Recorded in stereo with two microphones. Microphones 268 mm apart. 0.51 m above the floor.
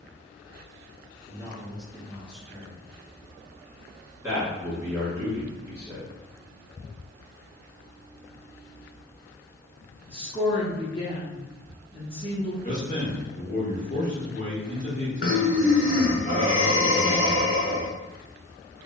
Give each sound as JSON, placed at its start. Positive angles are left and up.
{"t": 1.3, "sound": "a man speaking", "side_deg": 5, "distance_m": 0.9}
{"t": 4.2, "sound": "a man speaking", "side_deg": -10, "distance_m": 1.8}
{"t": 10.1, "sound": "a woman speaking", "side_deg": 20, "distance_m": 0.7}
{"t": 12.6, "sound": "a man speaking", "side_deg": 30, "distance_m": 0.9}
{"t": 15.2, "sound": "breathing", "side_deg": 55, "distance_m": 0.7}